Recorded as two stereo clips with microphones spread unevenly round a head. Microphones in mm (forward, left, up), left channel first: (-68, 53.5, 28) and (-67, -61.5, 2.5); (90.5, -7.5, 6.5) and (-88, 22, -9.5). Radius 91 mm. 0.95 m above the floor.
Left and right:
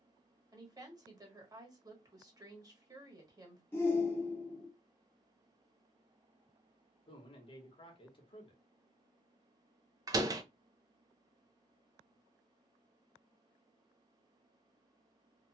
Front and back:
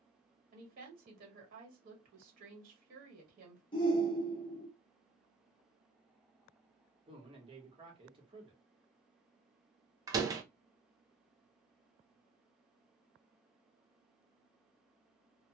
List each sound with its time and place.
0.5 s a woman speaking: 145° right, 1.5 m
3.7 s a shout: 20° left, 0.9 m
7.1 s a man speaking: 125° left, 1.1 m
10.1 s a door slam: 125° right, 0.5 m